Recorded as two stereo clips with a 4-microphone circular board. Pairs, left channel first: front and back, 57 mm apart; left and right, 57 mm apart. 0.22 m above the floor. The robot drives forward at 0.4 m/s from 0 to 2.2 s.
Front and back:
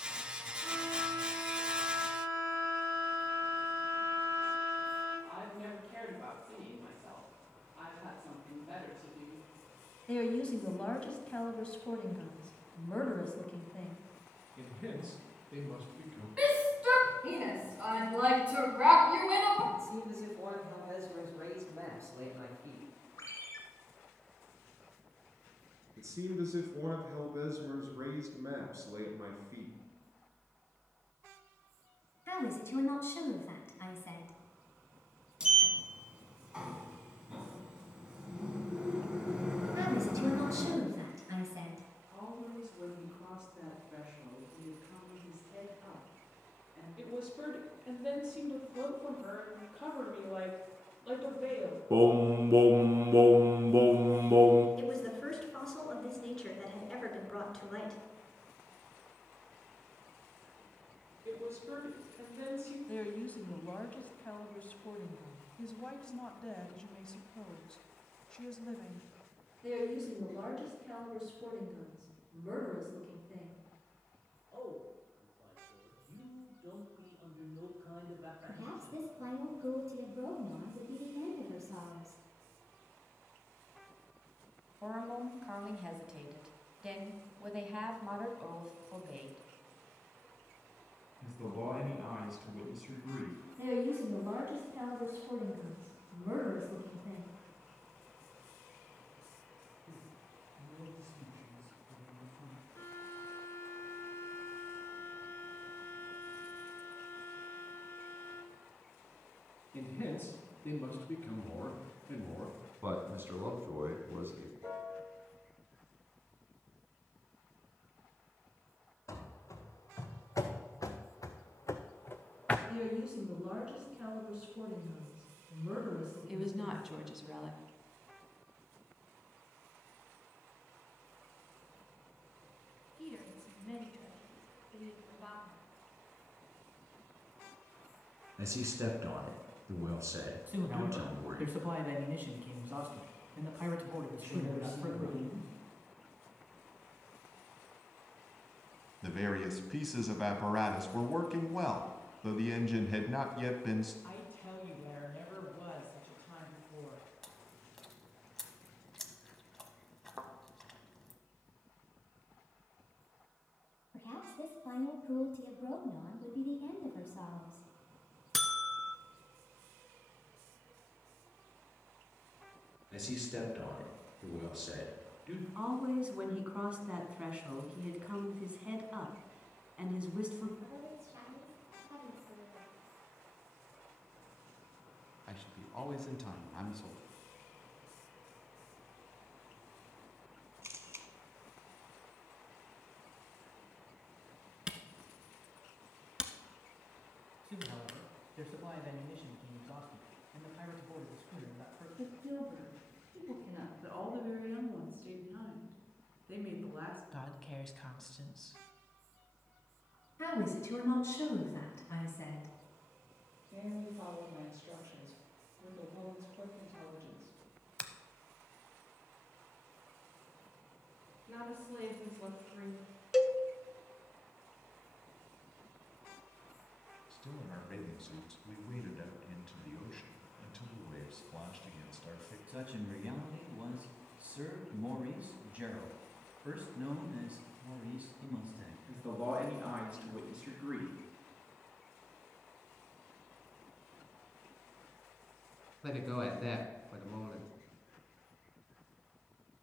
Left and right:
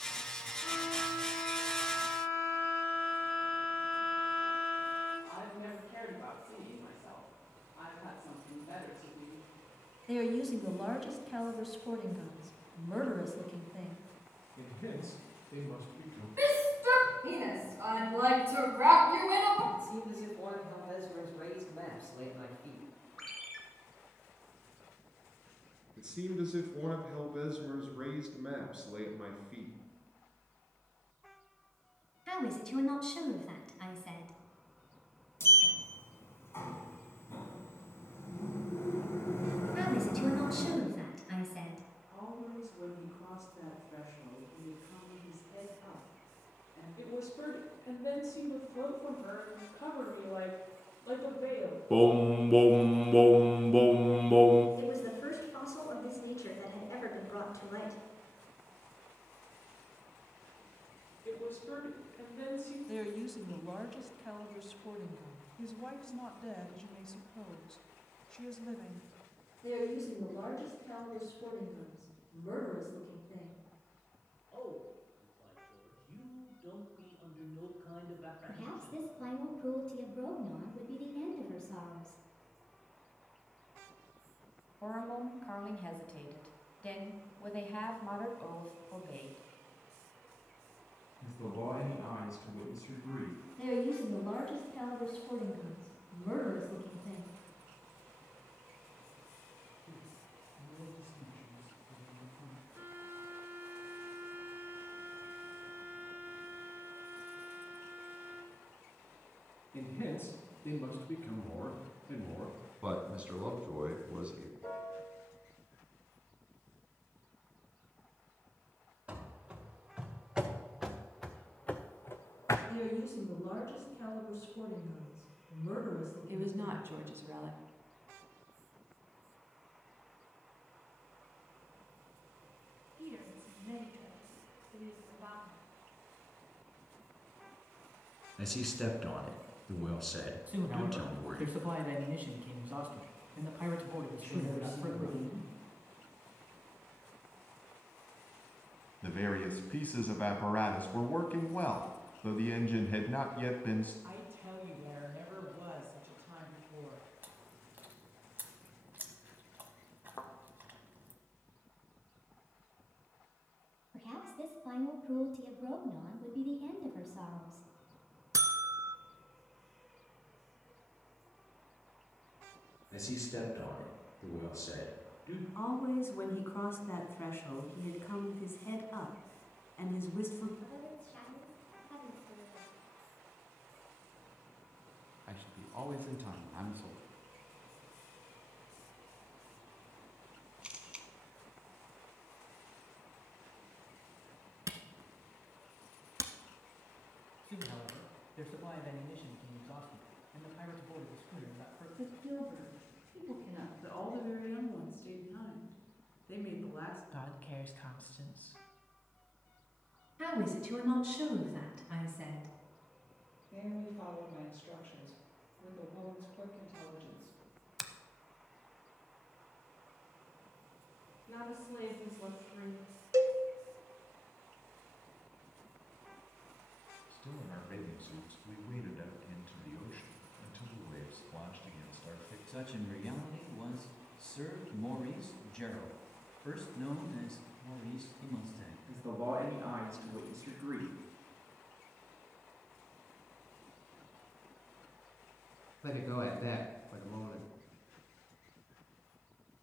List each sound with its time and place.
0.6 s a violin: 155° left, 4 m; by 5.2 s 160° left, 4.5 m
5.2 s a woman speaking: 110° left, 5 m
10.1 s a woman speaking: 5° left, 1.1 m
14.6 s a man speaking: 110° left, 4 m
16.4 s a shout: 115° right, 2.5 m
19.7 s a man speaking: 150° left, 6 m
23.2 s a ringtone: 5° left, 1.8 m
26.0 s a man speaking: 165° right, 2.5 m
32.3 s a woman speaking: 15° left, 1.9 m
35.4 s a sliding door: 110° left, 1.2 m
39.8 s a woman speaking: 175° left, 4 m
42.1 s a woman speaking: 110° left, 4 m
47.0 s a woman speaking: 110° left, 4.5 m
51.9 s singing: straight behind, 0.9 m
54.8 s a woman speaking: 85° left, 3 m
61.2 s a woman speaking: 145° left, 4 m
62.9 s a woman speaking: straight ahead, 1.0 m
65.6 s a woman speaking: 45° left, 1.0 m
69.6 s a woman speaking: 105° left, 4.5 m
74.5 s a man speaking: 160° left, 4.5 m
78.5 s a woman speaking: 165° left, 3.5 m
84.8 s a woman speaking: 125° left, 1.4 m
91.2 s a man speaking: 95° left, 4.5 m
93.6 s a woman speaking: 160° left, 1.7 m
99.9 s a man speaking: 145° left, 4.5 m
102.8 s a violin: 40° right, 0.9 m
109.7 s a man speaking: 55° left, 1.9 m
112.8 s a man speaking: 150° right, 1.8 m
114.6 s a piano: 150° left, 6 m
119.1 s running footsteps: 25° right, 2.5 m; by 122.6 s 75° left, 0.9 m
122.7 s a woman speaking: 115° left, 3 m
126.3 s a woman speaking: 100° right, 1.6 m
133.0 s a woman speaking: 80° right, 2.0 m
138.4 s a man speaking: 175° left, 2.0 m
140.5 s a man speaking: 140° right, 1.9 m
144.2 s a man speaking: 145° left, 5 m
149.0 s a man speaking: 95° left, 1.0 m
154.0 s a woman speaking: 50° right, 1.7 m
157.2 s chewing: 80° right, 1.0 m
160.2 s a thud: 130° left, 1.8 m
163.9 s a woman speaking: 5° right, 1.2 m
168.3 s a buzzer: 90° right, 0.6 m
172.9 s a man speaking: 100° left, 4 m
175.6 s a woman speaking: 120° left, 1.6 m
180.6 s a woman speaking: 155° left, 3.5 m
185.3 s a man speaking: 75° right, 1.2 m
190.6 s a camera shutter: 155° right, 0.9 m
194.7 s a camera shutter: 105° right, 0.9 m
197.4 s a man speaking: 135° left, 1.2 m
202.0 s a woman speaking: 135° right, 3 m
203.8 s a woman speaking: 135° left, 2.5 m
207.1 s a woman speaking: 80° left, 1.2 m
210.2 s a woman speaking: 25° right, 2 m
213.5 s a woman speaking: 145° left, 5.5 m
217.8 s a finger snap: 5° left, 0.8 m
221.3 s a woman speaking: 130° left, 4 m
223.1 s a cowbell: 95° right, 0.7 m
227.1 s a man speaking: 70° left, 1.5 m
232.5 s a man speaking: 150° left, 1.8 m
238.9 s a man speaking: 115° right, 3 m
245.8 s a man speaking: 95° left, 1.8 m